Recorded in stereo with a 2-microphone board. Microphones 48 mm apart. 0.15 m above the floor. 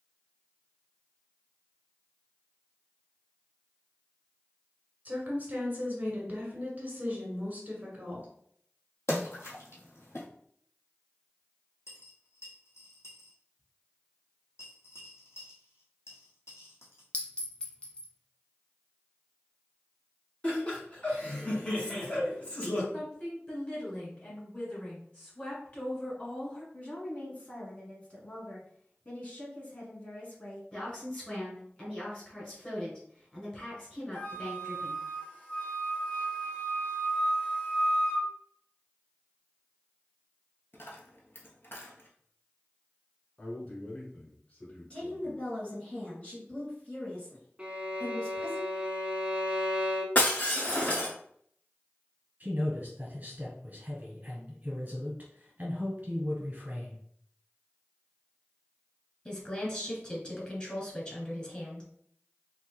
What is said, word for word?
Circumstances made a definite decision most difficult. Slow. Something belittling and withering swept over all her. Roujon remained silent an instant longer. Then he shook his head in various ways. The oxen swam, and the ox carts floated, and the packs came up the bank dripping. I will do anything, said Hoop. Taking the bellows in hand, she blew furiously, and was present. She noticed that his step was heavy and irresolute, and hoped he would refrain. His glance shifted to the control switch under his hand.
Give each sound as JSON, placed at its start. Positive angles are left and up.
{"t": 5.0, "sound": "a woman speaking", "side_deg": -40, "distance_m": 1.4}
{"t": 9.1, "sound": "a splash", "side_deg": 80, "distance_m": 1.4}
{"t": 11.9, "sound": "a dropped coin", "side_deg": 75, "distance_m": 1.6}
{"t": 17.1, "sound": "a clink", "side_deg": 20, "distance_m": 0.7}
{"t": 20.4, "sound": "laughter", "side_deg": 25, "distance_m": 1.5}
{"t": 22.9, "sound": "a woman speaking", "side_deg": 40, "distance_m": 1.9}
{"t": 26.7, "sound": "a woman speaking", "side_deg": 30, "distance_m": 1.1}
{"t": 30.7, "sound": "a woman speaking", "side_deg": 30, "distance_m": 1.7}
{"t": 34.1, "sound": "a flute", "side_deg": 30, "distance_m": 1.8}
{"t": 40.7, "sound": "a dropped coin", "side_deg": 50, "distance_m": 0.9}
{"t": 43.4, "sound": "a man speaking", "side_deg": 35, "distance_m": 1.6}
{"t": 44.9, "sound": "a woman speaking", "side_deg": 25, "distance_m": 2.0}
{"t": 47.6, "sound": "a violin", "side_deg": -25, "distance_m": 0.8}
{"t": 50.1, "sound": "breaking glass", "side_deg": 40, "distance_m": 2.0}
{"t": 52.4, "sound": "a man speaking", "side_deg": -40, "distance_m": 1.7}
{"t": 59.2, "sound": "a woman speaking", "side_deg": 25, "distance_m": 1.4}